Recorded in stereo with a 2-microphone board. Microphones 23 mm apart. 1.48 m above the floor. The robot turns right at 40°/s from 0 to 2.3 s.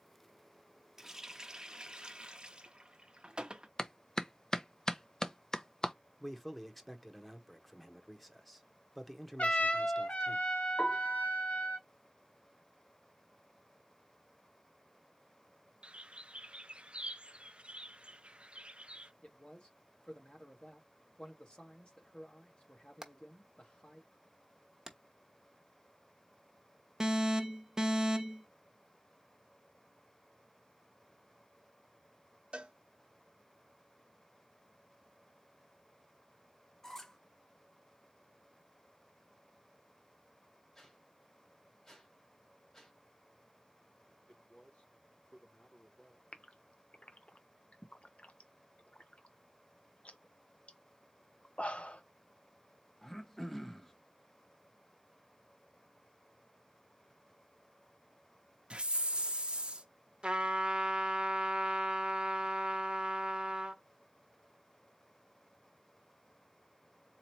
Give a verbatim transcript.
We fully expected an outbreak from him at recess, but the intermission passed off too. It was, for the matter of that, one of the signs that her eyes were having again the high...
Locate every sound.
1.0 s a running tap: 160° right, 0.8 m; by 3.7 s 105° right, 0.8 m
3.8 s a clap: 25° left (ahead or behind), 0.6 m
6.2 s a man speaking: 10° left (ahead or behind), 1.0 m
9.4 s a trumpet: 75° left (ahead or behind), 0.9 m
10.8 s a piano: 60° left (ahead or behind), 2.5 m
15.8 s a bird: 55° right (ahead or behind), 0.5 m
19.2 s a man speaking: 45° left (ahead or behind), 1.4 m
23.0 s hammering: 15° right (ahead or behind), 1.1 m
27.0 s an alarm: 20° right (ahead or behind), 1.0 m
32.5 s a cowbell: 60° right (ahead or behind), 0.7 m
36.8 s a squeak: 15° left (ahead or behind), 0.6 m
40.8 s a whoosh: 20° left (ahead or behind), 2.0 m
44.3 s a man speaking: 75° left (ahead or behind), 3 m
46.3 s a gasp: 70° left (ahead or behind), 0.6 m
53.0 s throat clearing: 15° left (ahead or behind), 0.7 m
58.7 s a hiss: 45° right (ahead or behind), 0.7 m
60.2 s a trumpet: 45° right (ahead or behind), 0.8 m